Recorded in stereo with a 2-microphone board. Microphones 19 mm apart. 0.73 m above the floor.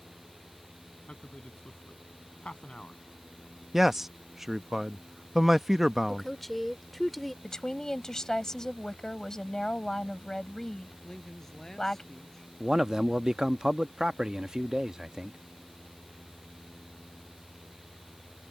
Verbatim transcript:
Activated swiftly. Half an hour. Yes, she replied, but my feet are bound. Okochee, true to the... Between the interstices of wicker was a narrow line of red reed. Lincoln's land Black... speech. One of them will become public property in a few days, I think.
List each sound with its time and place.
1.1 s a man speaking: 85° left
3.7 s a man speaking: 15° right (ahead or behind)
6.1 s a woman speaking: 10° left (ahead or behind)
7.4 s a woman speaking: 35° left (ahead or behind)
11.0 s a man speaking: 20° left (ahead or behind)
12.6 s a man speaking: 35° right (ahead or behind)